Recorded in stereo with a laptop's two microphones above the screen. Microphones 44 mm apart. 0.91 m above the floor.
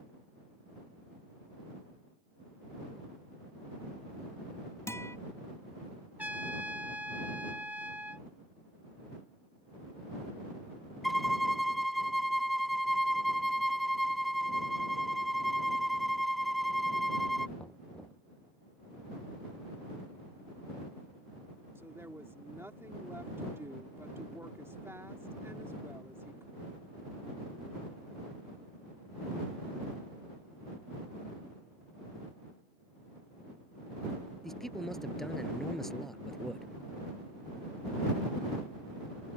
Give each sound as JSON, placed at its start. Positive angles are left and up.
{"t": 4.9, "sound": "a guitar", "side_deg": 80}
{"t": 6.2, "sound": "a trumpet", "side_deg": -40}
{"t": 11.0, "sound": "a violin", "side_deg": 0}
{"t": 17.6, "sound": "knocking", "side_deg": 20}
{"t": 21.8, "sound": "a woman speaking", "side_deg": -70}
{"t": 34.4, "sound": "a man speaking", "side_deg": 5}